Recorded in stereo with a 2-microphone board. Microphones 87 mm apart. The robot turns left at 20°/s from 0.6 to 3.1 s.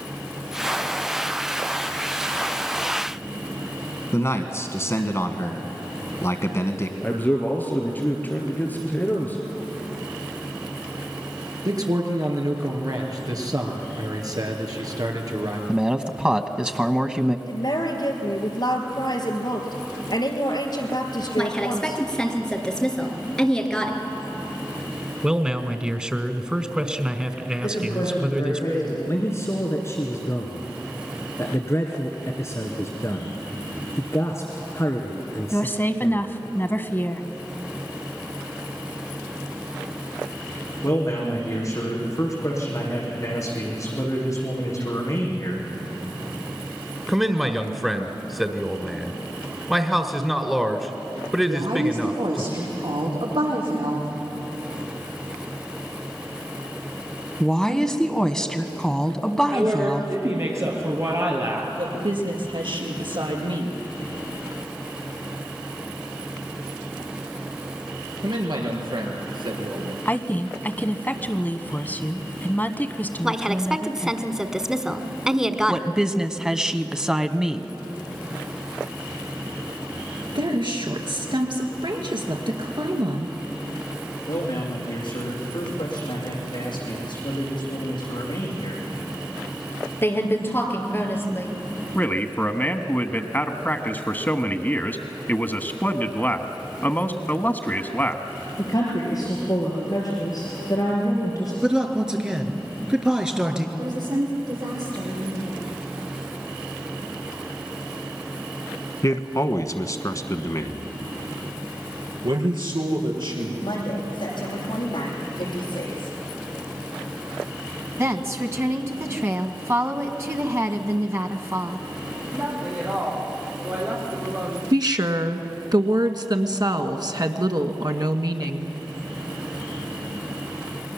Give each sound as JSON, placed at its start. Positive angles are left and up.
{"t": 4.1, "sound": "a man speaking", "side_deg": 30, "distance_m": 1.6}
{"t": 7.0, "sound": "a man speaking", "side_deg": 20, "distance_m": 3.0}
{"t": 11.7, "sound": "a man speaking", "side_deg": -45, "distance_m": 3.5}
{"t": 15.7, "sound": "a man speaking", "side_deg": -10, "distance_m": 1.1}
{"t": 17.5, "sound": "a woman speaking", "side_deg": 55, "distance_m": 3.5}
{"t": 21.4, "sound": "a woman speaking", "side_deg": 5, "distance_m": 3.5}
{"t": 25.2, "sound": "a man speaking", "side_deg": -10, "distance_m": 1.5}
{"t": 27.6, "sound": "a man speaking", "side_deg": 50, "distance_m": 8.5}
{"t": 29.1, "sound": "a man speaking", "side_deg": 35, "distance_m": 1.9}
{"t": 35.5, "sound": "a woman speaking", "side_deg": 25, "distance_m": 1.3}
{"t": 40.8, "sound": "a man speaking", "side_deg": 35, "distance_m": 8.0}
{"t": 47.1, "sound": "a man speaking", "side_deg": -5, "distance_m": 1.5}
{"t": 51.5, "sound": "a woman speaking", "side_deg": -75, "distance_m": 9.5}
{"t": 57.4, "sound": "a woman speaking", "side_deg": 5, "distance_m": 1.7}
{"t": 59.5, "sound": "a woman speaking", "side_deg": -35, "distance_m": 4.5}
{"t": 61.8, "sound": "a woman speaking", "side_deg": -75, "distance_m": 4.5}
{"t": 68.2, "sound": "a man speaking", "side_deg": -60, "distance_m": 4.0}
{"t": 70.0, "sound": "a woman speaking", "side_deg": 20, "distance_m": 1.1}
{"t": 73.2, "sound": "a woman speaking", "side_deg": -5, "distance_m": 1.4}
{"t": 75.7, "sound": "a woman speaking", "side_deg": -10, "distance_m": 1.1}
{"t": 80.3, "sound": "a woman speaking", "side_deg": -65, "distance_m": 3.5}
{"t": 84.3, "sound": "a man speaking", "side_deg": 60, "distance_m": 8.0}
{"t": 90.0, "sound": "a woman speaking", "side_deg": 25, "distance_m": 3.5}
{"t": 92.0, "sound": "a man speaking", "side_deg": 20, "distance_m": 1.2}
{"t": 98.6, "sound": "a woman speaking", "side_deg": 45, "distance_m": 5.0}
{"t": 101.6, "sound": "a man speaking", "side_deg": -10, "distance_m": 2.5}
{"t": 103.8, "sound": "a woman speaking", "side_deg": -55, "distance_m": 8.0}
{"t": 109.0, "sound": "a man speaking", "side_deg": 40, "distance_m": 1.3}
{"t": 112.2, "sound": "a man speaking", "side_deg": -65, "distance_m": 4.5}
{"t": 113.6, "sound": "a woman speaking", "side_deg": 60, "distance_m": 8.5}
{"t": 118.0, "sound": "a woman speaking", "side_deg": -30, "distance_m": 1.2}
{"t": 122.3, "sound": "a woman speaking", "side_deg": -20, "distance_m": 8.0}
{"t": 124.7, "sound": "a woman speaking", "side_deg": -55, "distance_m": 1.7}